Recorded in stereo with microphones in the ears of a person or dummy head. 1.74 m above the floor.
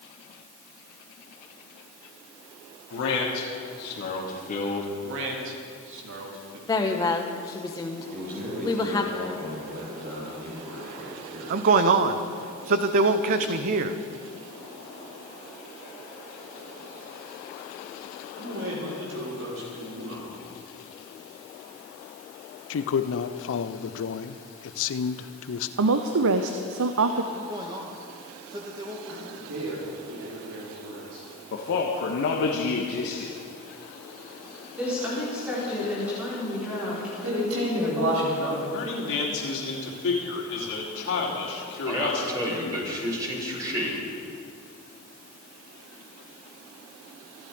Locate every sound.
2.9 s a man speaking: 70° left (ahead or behind), 3 m; by 4.9 s 35° left (ahead or behind), 2 m
5.0 s a man speaking: 70° right (ahead or behind), 3 m
6.7 s a woman speaking: 20° left (ahead or behind), 1.0 m
8.1 s a man speaking: 50° right (ahead or behind), 4 m
11.5 s a man speaking: 45° right (ahead or behind), 0.9 m
18.4 s a man speaking: 85° right, 4.5 m
22.7 s a man speaking: 80° left, 0.8 m
25.8 s a woman speaking: 75° right (ahead or behind), 0.8 m
27.3 s a man speaking: 25° right (ahead or behind), 1.7 m
29.1 s a man speaking: 80° right, 3.5 m
31.5 s a man speaking: 55° left (ahead or behind), 1.4 m
34.8 s a woman speaking: 10° right (ahead or behind), 5 m
37.1 s a man speaking: 85° right, 4.5 m
38.7 s a man speaking: 80° left, 3.5 m
41.9 s a man speaking: 20° right (ahead or behind), 3.5 m